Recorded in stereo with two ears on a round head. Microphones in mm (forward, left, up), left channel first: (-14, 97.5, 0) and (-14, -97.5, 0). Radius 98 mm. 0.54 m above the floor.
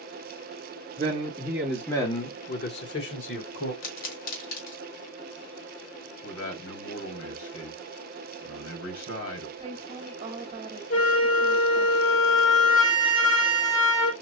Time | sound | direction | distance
1.0 | a man speaking | 30° right (ahead or behind) | 1.3 m
3.8 | a pop | 85° left | 2.5 m
6.2 | a man speaking | 75° left (ahead or behind) | 3 m
9.6 | a woman speaking | 30° right (ahead or behind) | 1.1 m
10.9 | a flute | 60° left (ahead or behind) | 2.0 m